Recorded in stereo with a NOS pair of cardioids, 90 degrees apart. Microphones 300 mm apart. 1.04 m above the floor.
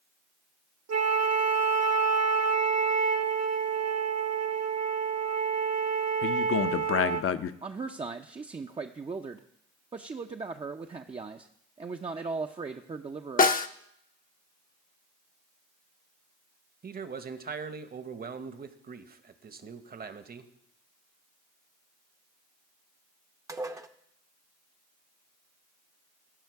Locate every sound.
0.9 s a flute: 60° right, 1.0 m
6.2 s a man speaking: 50° left, 0.7 m
7.6 s a man speaking: 20° right, 0.5 m
13.4 s a snare drum: 30° left, 0.6 m
16.8 s a man speaking: 30° right, 0.9 m
23.5 s dishes clattering: 10° right, 0.6 m